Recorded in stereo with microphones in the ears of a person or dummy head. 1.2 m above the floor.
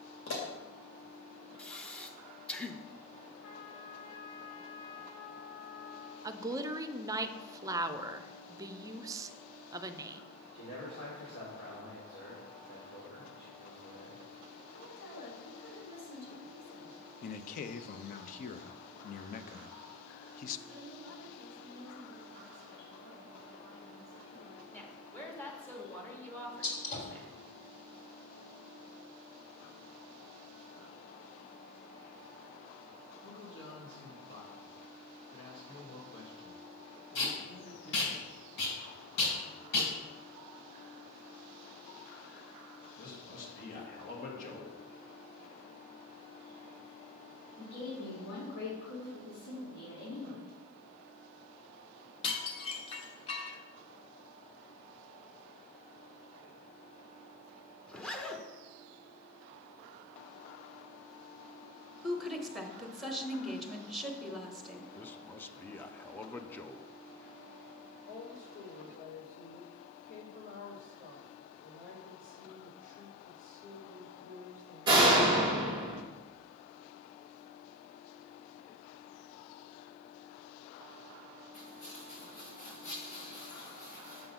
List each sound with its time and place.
0.3 s a pop: 70° left (ahead or behind), 2.5 m
1.6 s breathing: 10° left (ahead or behind), 0.6 m
3.4 s a trumpet: 75° left (ahead or behind), 1.9 m
6.2 s a woman speaking: 15° right (ahead or behind), 0.5 m
10.5 s a man speaking: 65° left (ahead or behind), 2.5 m
14.6 s a woman speaking: 70° left (ahead or behind), 3.5 m
17.2 s a man speaking: 55° left (ahead or behind), 0.6 m
20.7 s a woman speaking: 55° left (ahead or behind), 2.5 m
24.7 s a woman speaking: 15° left (ahead or behind), 1.7 m
26.6 s a gunshot: 55° left (ahead or behind), 3 m
33.2 s a man speaking: 55° left (ahead or behind), 2.0 m
37.1 s tape being pulled: 75° left (ahead or behind), 3 m
43.0 s a man speaking: 60° left (ahead or behind), 2.5 m
47.6 s a woman speaking: 60° left (ahead or behind), 3 m
52.2 s dishes clattering: 35° left (ahead or behind), 0.9 m
57.9 s a zipper: 10° left (ahead or behind), 0.8 m
62.0 s a woman speaking: 5° left (ahead or behind), 1.2 m
65.0 s a man speaking: 15° left (ahead or behind), 0.6 m
68.0 s a woman speaking: 80° left, 3.5 m
74.9 s a door slam: 25° right (ahead or behind), 1.0 m
81.5 s footsteps: 70° left (ahead or behind), 4 m; by 84.3 s 80° left, 5.5 m